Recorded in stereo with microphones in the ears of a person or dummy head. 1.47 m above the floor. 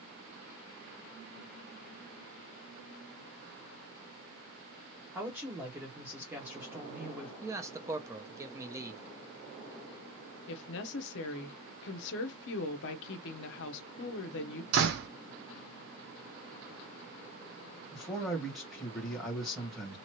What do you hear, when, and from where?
5.2 s a woman speaking: 5° right (ahead or behind), 1.6 m
7.4 s a man speaking: 15° right (ahead or behind), 0.6 m
10.5 s a woman speaking: 70° left (ahead or behind), 0.8 m
14.7 s a door slam: 60° right (ahead or behind), 0.5 m
17.9 s a man speaking: 5° left (ahead or behind), 1.7 m